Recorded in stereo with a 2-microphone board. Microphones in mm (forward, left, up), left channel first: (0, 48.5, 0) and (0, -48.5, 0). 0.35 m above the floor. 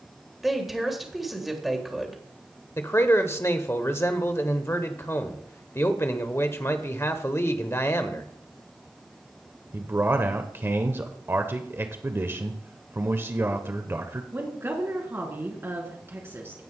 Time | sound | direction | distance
0.4 | a woman speaking | centre (ahead or behind) | 1.6 m
2.8 | a man speaking | 25° left (ahead or behind) | 0.9 m
9.7 | a man speaking | 25° right (ahead or behind) | 0.9 m
14.3 | a woman speaking | 25° right (ahead or behind) | 3 m